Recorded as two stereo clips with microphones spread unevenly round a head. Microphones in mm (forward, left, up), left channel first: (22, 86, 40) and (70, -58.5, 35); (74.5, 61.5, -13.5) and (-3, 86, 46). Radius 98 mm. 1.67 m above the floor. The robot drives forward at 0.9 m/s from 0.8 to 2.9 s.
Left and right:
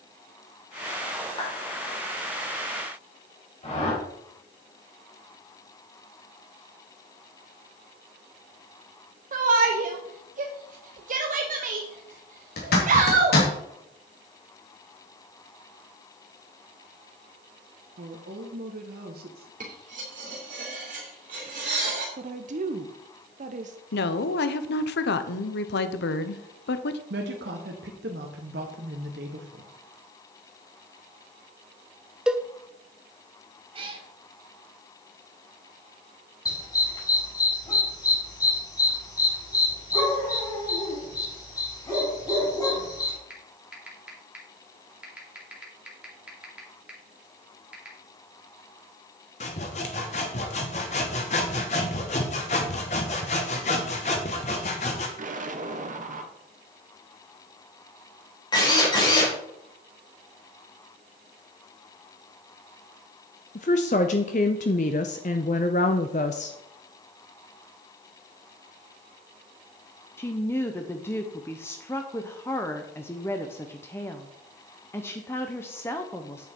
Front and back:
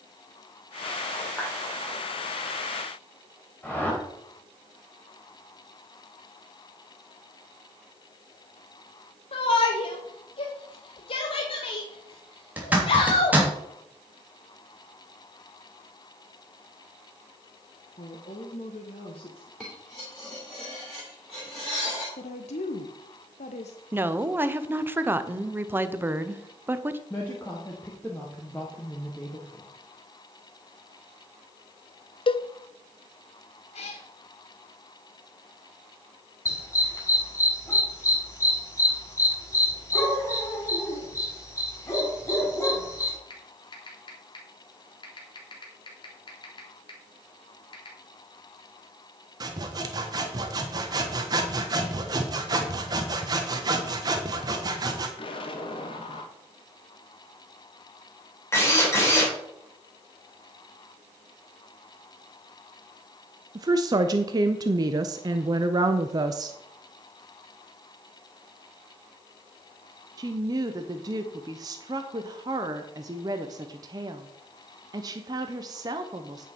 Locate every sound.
1.4 s a clap: 55° left, 5 m
3.6 s a whoosh: 65° left, 4 m
9.3 s a shout: 40° right, 1.1 m
12.6 s a zipper: 95° left, 3 m
18.0 s a woman speaking: 60° right, 1.5 m
19.6 s cutlery clinking: 120° right, 2.5 m
22.2 s a woman speaking: 45° right, 0.7 m
23.9 s a woman speaking: 110° left, 0.8 m
27.1 s a woman speaking: 95° right, 1.2 m
32.3 s a cowbell: 15° left, 0.6 m
33.7 s a cat meowing: 20° right, 2 m
36.5 s a dog barking: 45° left, 6 m
43.3 s typing on a keyboard: 10° left, 3.5 m
49.4 s sawing: 165° left, 1.2 m
55.2 s an explosion: 40° right, 1.4 m
58.5 s a drill: 50° left, 4.5 m
63.5 s a woman speaking: 160° left, 0.5 m
70.2 s a woman speaking: 175° right, 0.7 m